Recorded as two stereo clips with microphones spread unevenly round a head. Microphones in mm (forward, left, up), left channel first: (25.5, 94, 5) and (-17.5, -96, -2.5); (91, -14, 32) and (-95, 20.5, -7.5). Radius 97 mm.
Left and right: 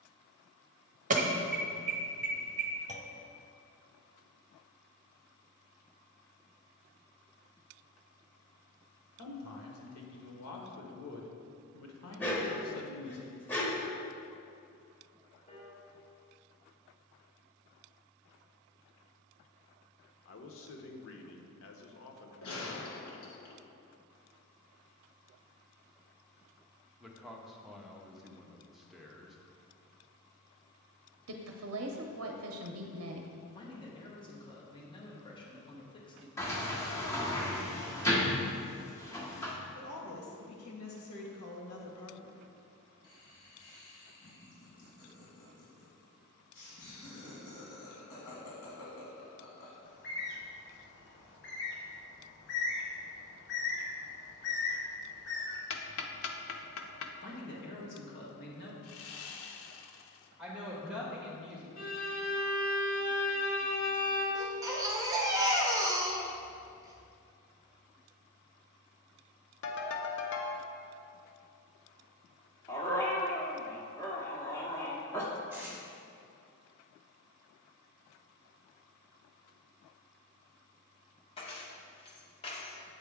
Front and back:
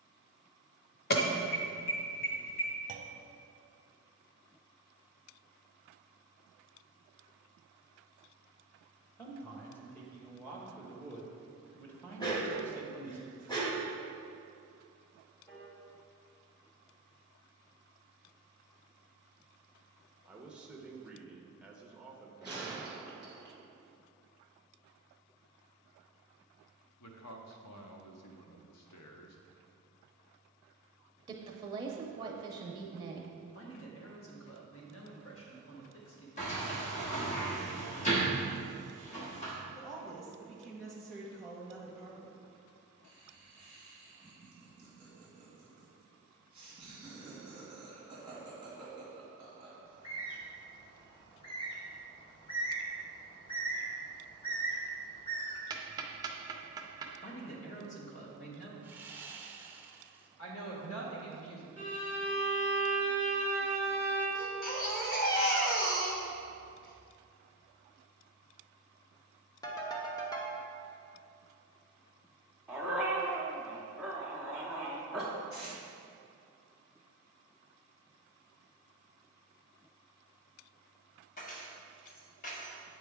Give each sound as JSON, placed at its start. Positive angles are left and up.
{"t": 1.1, "sound": "an alarm", "azimuth_deg": -55, "distance_m": 0.8}
{"t": 2.9, "sound": "a clunk", "azimuth_deg": 135, "distance_m": 0.6}
{"t": 9.2, "sound": "a man speaking", "azimuth_deg": 70, "distance_m": 1.3}
{"t": 12.2, "sound": "a dog barking", "azimuth_deg": 5, "distance_m": 1.3}
{"t": 15.5, "sound": "a piano", "azimuth_deg": 40, "distance_m": 1.5}
{"t": 20.2, "sound": "a man speaking", "azimuth_deg": 80, "distance_m": 0.8}
{"t": 22.4, "sound": "a gunshot", "azimuth_deg": 85, "distance_m": 1.7}
{"t": 27.0, "sound": "a man speaking", "azimuth_deg": -15, "distance_m": 0.8}
{"t": 31.3, "sound": "a woman speaking", "azimuth_deg": -120, "distance_m": 0.6}
{"t": 33.5, "sound": "a man speaking", "azimuth_deg": 10, "distance_m": 1.1}
{"t": 36.4, "sound": "a sliding door", "azimuth_deg": 10, "distance_m": 1.2}
{"t": 39.8, "sound": "a woman speaking", "azimuth_deg": 75, "distance_m": 1.5}
{"t": 43.0, "sound": "laughter", "azimuth_deg": 80, "distance_m": 1.9}
{"t": 49.9, "sound": "a bird", "azimuth_deg": 50, "distance_m": 1.2}
{"t": 55.7, "sound": "ticking", "azimuth_deg": 95, "distance_m": 0.6}
{"t": 57.2, "sound": "a man speaking", "azimuth_deg": 40, "distance_m": 1.4}
{"t": 58.8, "sound": "sawing", "azimuth_deg": 95, "distance_m": 0.6}
{"t": 60.4, "sound": "a woman speaking", "azimuth_deg": -15, "distance_m": 1.6}
{"t": 61.8, "sound": "a violin", "azimuth_deg": 70, "distance_m": 2.0}
{"t": 64.3, "sound": "a baby crying", "azimuth_deg": -30, "distance_m": 0.8}
{"t": 69.6, "sound": "a ringtone", "azimuth_deg": 55, "distance_m": 0.8}
{"t": 72.7, "sound": "a dog barking", "azimuth_deg": 50, "distance_m": 0.9}
{"t": 75.5, "sound": "tape being pulled", "azimuth_deg": -20, "distance_m": 2.0}
{"t": 81.4, "sound": "keys jangling", "azimuth_deg": 20, "distance_m": 0.9}